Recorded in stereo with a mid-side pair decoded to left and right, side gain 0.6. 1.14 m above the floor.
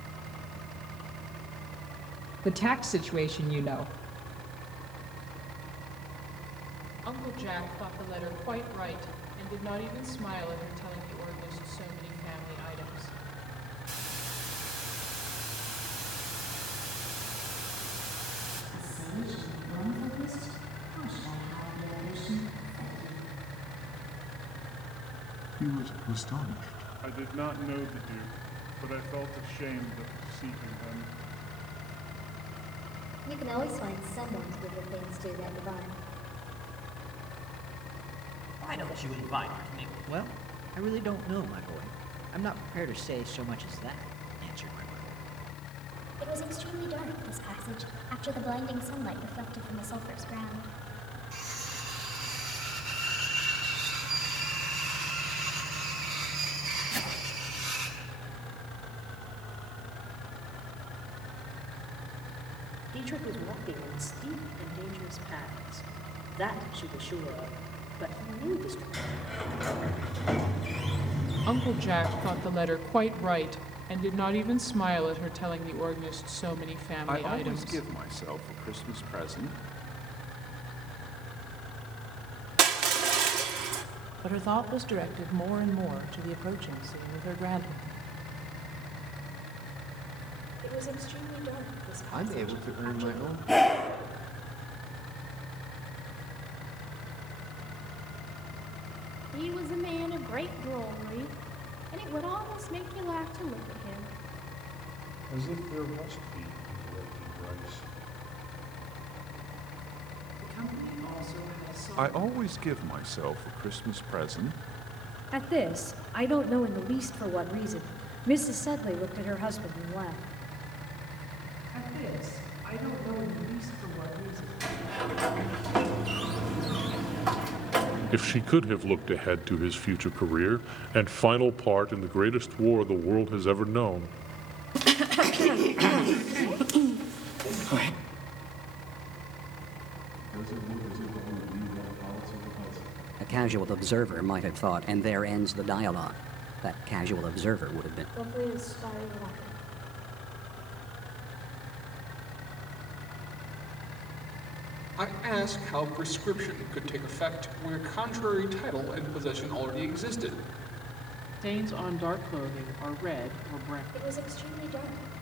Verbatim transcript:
The tax situation, you know. Uncle Jack thought the letter quite right and did not even smile at her telling the organist so many family items. He was astonished. I did not know the Duke, but I felt ashamed of deceiving him. You can always find someone to give the things to that divine. Why don't you invite me? Well, I really don't know, my boy. I'm not prepared to say so much as that, answered my mother. It was extremely dark, this passage, after the blinding sunlight reflected from the sulphurous ground. Dietrich was walking in steep and dangerous paths. That she was sure of, but he knew the street. Uncle Jack thought the letter quite right and did not even smile at her telling the organist so many family I items. I always give myself a Christmas present. But her thought was directed more and more to the approaching scene with her grandmother. It was extremely dark, this passage. I'm able to earn my own. He was a man of great drollery, and it would almost make you laugh to look at him. As if there must be, interrupted Bryce. The company also has I always give myself a Christmas present. At this, I don't know in the least for what reason, Missus Sedley looked at her husband and laughed. At this, I don't know in the least for what reason. If she could have looked ahead to his future career and final part in the greatest war the world has ever known. A casual observer might have thought, and there ends the dialogue. That casual observer would have been. I ask how prescription could take effect when a contrary title and possession already existed. Stains on dark clothing are red or brown. It was extremely dark.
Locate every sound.
2.5 s a woman speaking: 30° right, 1.0 m
7.0 s a woman speaking: 50° right, 6 m
13.9 s a hiss: 70° right, 7.5 m
18.7 s a woman speaking: 65° right, 8 m
25.6 s a man speaking: 25° left, 1.6 m
27.0 s a man speaking: 40° right, 2 m
33.3 s a woman speaking: 25° right, 3.5 m
38.6 s a man speaking: 5° right, 5 m
40.1 s a man speaking: 60° right, 1.0 m
46.2 s a woman speaking: 40° right, 6.5 m
51.3 s cutlery clinking: 60° right, 7.5 m
56.9 s a whoosh: 40° right, 7.5 m
62.9 s a woman speaking: 30° right, 4.5 m
68.9 s a sliding door: 10° right, 5 m
71.5 s a woman speaking: 30° right, 1.8 m
77.1 s a man speaking: 5° right, 1.6 m
82.6 s crushing: 70° right, 1.5 m
84.2 s a woman speaking: 65° right, 1.3 m
90.6 s a woman speaking: 70° right, 3.5 m
92.1 s a man speaking: 55° right, 1.8 m
93.5 s a scream: straight ahead, 6 m
99.3 s a woman speaking: 20° right, 2.5 m
105.3 s a man speaking: 5° left, 2.5 m
110.4 s a woman speaking: 60° right, 10 m
112.0 s a man speaking: 60° right, 0.7 m
115.3 s a woman speaking: 25° right, 2.5 m
121.7 s a woman speaking: 65° right, 9 m
124.6 s a sliding door: 30° right, 2 m
128.1 s a man speaking: 40° right, 0.5 m
134.8 s throat clearing: 45° right, 1.2 m
140.2 s a man speaking: 60° right, 8.5 m
143.2 s a man speaking: 55° right, 0.6 m
148.2 s a woman speaking: 10° right, 4 m
155.0 s a man speaking: 25° right, 4 m
161.4 s a woman speaking: 20° right, 2.5 m
163.9 s a woman speaking: 65° right, 4.5 m